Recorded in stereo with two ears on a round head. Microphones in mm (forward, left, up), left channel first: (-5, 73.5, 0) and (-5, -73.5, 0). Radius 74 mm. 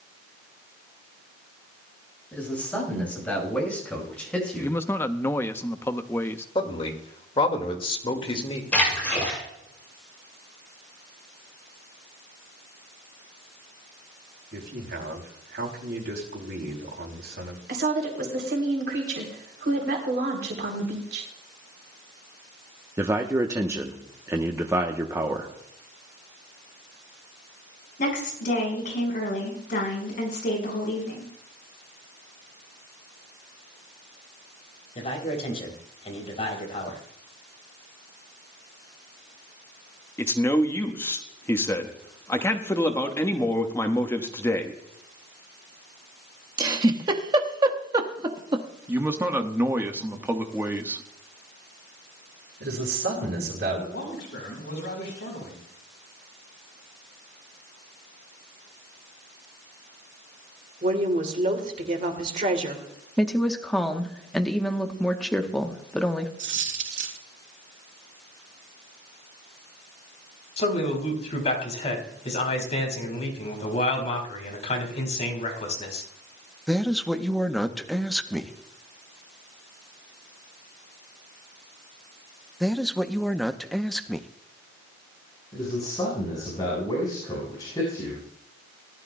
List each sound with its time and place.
2.3 s a man speaking: 10° left (ahead or behind), 7 m; by 4.8 s 5° left (ahead or behind), 5 m
4.6 s a man speaking: 15° left (ahead or behind), 0.6 m
6.5 s a man speaking: 35° left (ahead or behind), 1.9 m
8.7 s a splash: 10° left (ahead or behind), 7.5 m
14.5 s a man speaking: 65° right (ahead or behind), 5 m
17.7 s a woman speaking: 65° right (ahead or behind), 3 m
23.0 s a man speaking: 20° right (ahead or behind), 0.8 m
28.0 s a woman speaking: 55° left (ahead or behind), 7 m
35.0 s a man speaking: 40° left (ahead or behind), 4.5 m
40.2 s a man speaking: 15° left (ahead or behind), 1.0 m
46.6 s a giggle: 25° right (ahead or behind), 1.1 m
48.9 s a man speaking: 15° right (ahead or behind), 1.0 m
52.6 s a man speaking: 80° right, 3.5 m
53.9 s a man speaking: 75° left (ahead or behind), 4 m
60.8 s a woman speaking: 50° right (ahead or behind), 2.5 m
63.2 s a woman speaking: 5° left (ahead or behind), 0.9 m
66.4 s a dropped coin: 55° right (ahead or behind), 3.5 m
70.6 s a man speaking: 45° left (ahead or behind), 5 m
76.7 s a man speaking: centre (ahead or behind), 0.8 m
82.6 s a man speaking: centre (ahead or behind), 0.6 m
85.5 s a man speaking: 25° left (ahead or behind), 6 m